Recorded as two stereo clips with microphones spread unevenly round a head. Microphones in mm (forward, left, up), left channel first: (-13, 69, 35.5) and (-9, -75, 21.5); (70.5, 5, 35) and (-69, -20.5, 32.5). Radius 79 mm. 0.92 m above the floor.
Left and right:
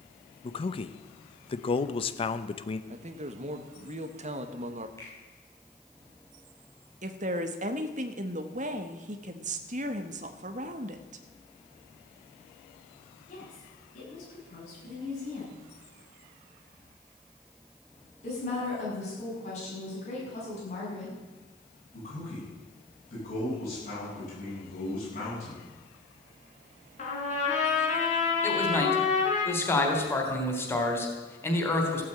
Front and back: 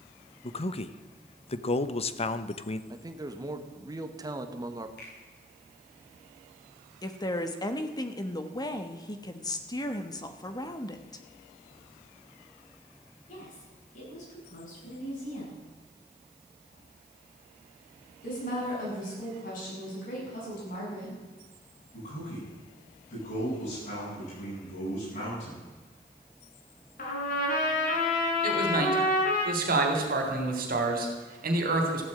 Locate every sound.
0.4 s a man speaking: 45° left, 0.9 m
2.9 s a man speaking: 110° right, 1.4 m
5.0 s a finger snap: 20° left, 6 m
7.0 s a woman speaking: 55° right, 1.2 m
13.3 s a woman speaking: 50° left, 8 m
18.2 s a woman speaking: 45° left, 7.5 m
21.9 s a man speaking: 45° left, 10 m
27.0 s a trumpet: 45° left, 4 m
28.4 s a man speaking: 165° left, 3.5 m